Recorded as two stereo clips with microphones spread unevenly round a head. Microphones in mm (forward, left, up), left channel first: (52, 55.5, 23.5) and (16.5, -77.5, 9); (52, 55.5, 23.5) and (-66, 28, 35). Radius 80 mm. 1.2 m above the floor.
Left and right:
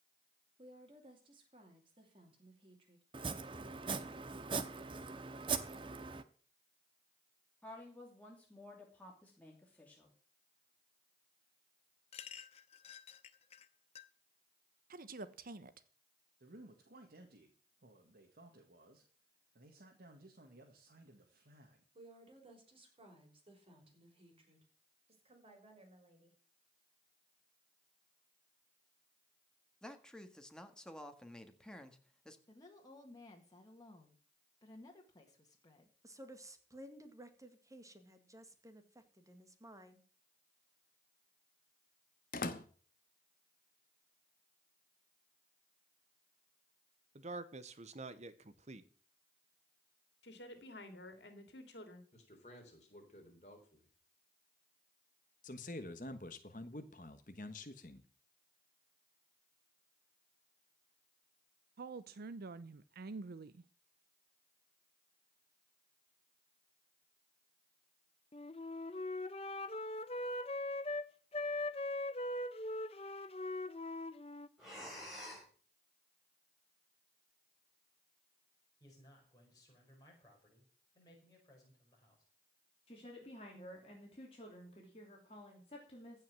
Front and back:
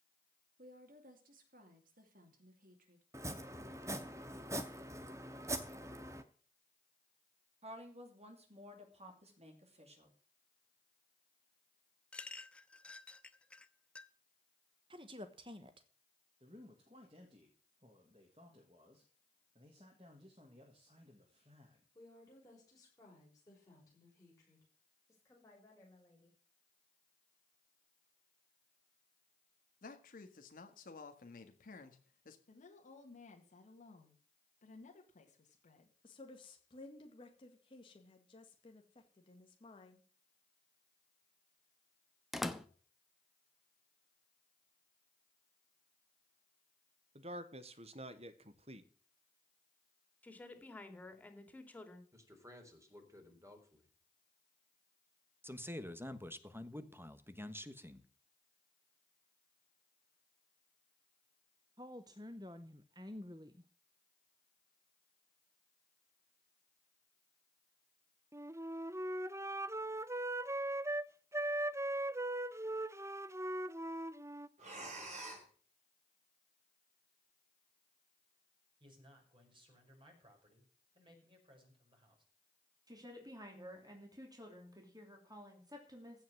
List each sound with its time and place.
0.6 s a woman speaking: 165° right, 2.5 m
3.1 s chopping: 135° right, 0.7 m
7.6 s a woman speaking: 160° left, 3 m
12.1 s a clink: 95° left, 0.7 m
14.9 s a woman speaking: 110° right, 1.2 m
16.4 s a man speaking: 110° right, 1.9 m
21.9 s a woman speaking: 55° right, 5.5 m
25.1 s a woman speaking: 60° right, 4.5 m
29.8 s a man speaking: 10° right, 1.7 m
32.5 s a woman speaking: 10° left, 2 m
36.0 s a woman speaking: 40° right, 2 m
42.3 s a door slam: 105° left, 1.0 m
47.1 s a man speaking: 130° right, 1.1 m
50.2 s a woman speaking: 90° left, 2.5 m
52.1 s a man speaking: 130° left, 3.5 m
55.4 s a man speaking: 120° left, 1.3 m
61.8 s a woman speaking: 100° right, 0.5 m
68.3 s a flute: 130° left, 0.5 m
74.6 s breathing: 170° left, 5.5 m
78.8 s a man speaking: 145° left, 5 m
82.9 s a woman speaking: 135° left, 3 m